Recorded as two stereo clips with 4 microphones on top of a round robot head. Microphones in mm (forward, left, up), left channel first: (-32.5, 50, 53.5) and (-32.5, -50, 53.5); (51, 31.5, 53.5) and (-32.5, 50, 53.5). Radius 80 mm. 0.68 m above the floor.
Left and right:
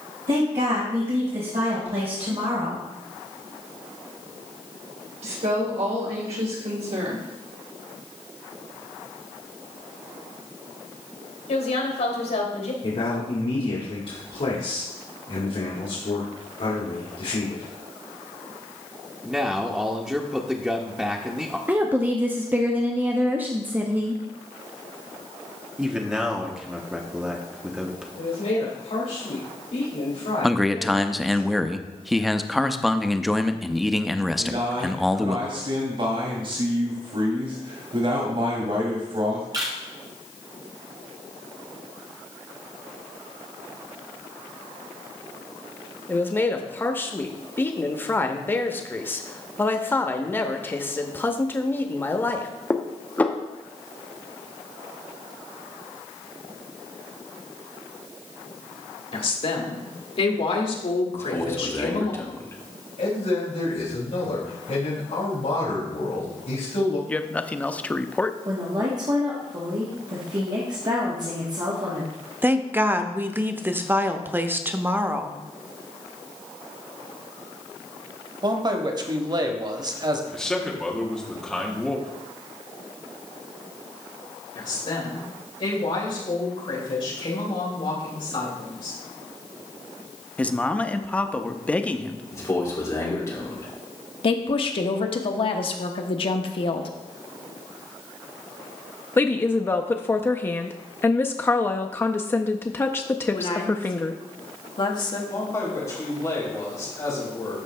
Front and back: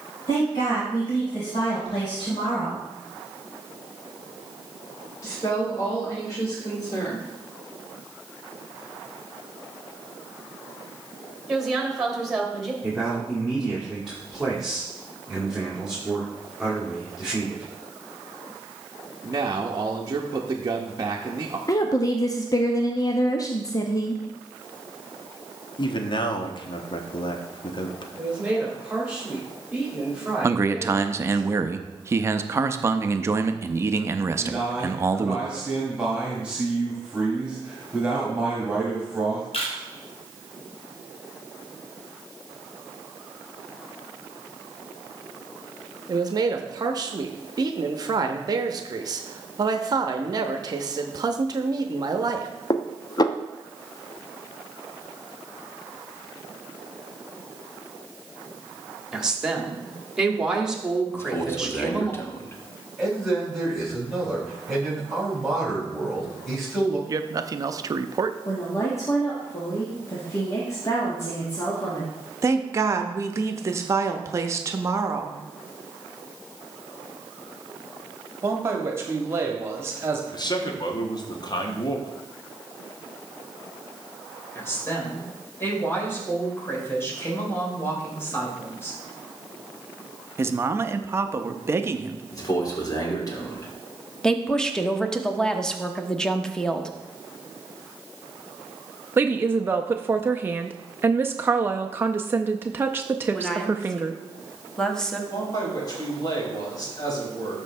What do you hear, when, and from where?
0.3 s a woman speaking: 60° right, 4.5 m; by 2.8 s 45° right, 3 m
5.2 s a woman speaking: 70° right, 3 m
11.5 s a woman speaking: 85° left, 3.5 m
12.8 s a man speaking: 85° left, 2 m
19.2 s a man speaking: 165° right, 0.8 m
21.7 s a woman speaking: 25° right, 0.7 m
25.8 s a man speaking: 10° right, 1.1 m
28.1 s a man speaking: 95° left, 2.5 m
30.4 s a man speaking: 175° right, 0.6 m
34.4 s a man speaking: 115° right, 2 m
39.5 s a camera shutter: 30° right, 1.6 m
46.1 s a man speaking: 155° left, 0.9 m
52.7 s dishes clattering: 15° left, 0.7 m
59.1 s a woman speaking: 85° left, 1.9 m
61.1 s a man speaking: 35° left, 1.4 m
63.0 s a man speaking: 75° left, 4 m
67.1 s a man speaking: 160° left, 0.6 m
68.5 s a woman speaking: 55° right, 1.6 m
72.4 s a woman speaking: 150° right, 0.9 m
78.4 s a man speaking: 130° right, 1.3 m
80.3 s a man speaking: 5° left, 1.4 m
84.5 s a woman speaking: 50° left, 4 m
90.4 s a man speaking: 155° left, 0.7 m
92.3 s a man speaking: 30° left, 2.5 m
94.2 s a woman speaking: 70° left, 1.1 m
99.2 s a woman speaking: 135° left, 0.5 m
103.3 s a woman speaking: 70° left, 1.5 m
105.3 s a man speaking: 30° left, 3.5 m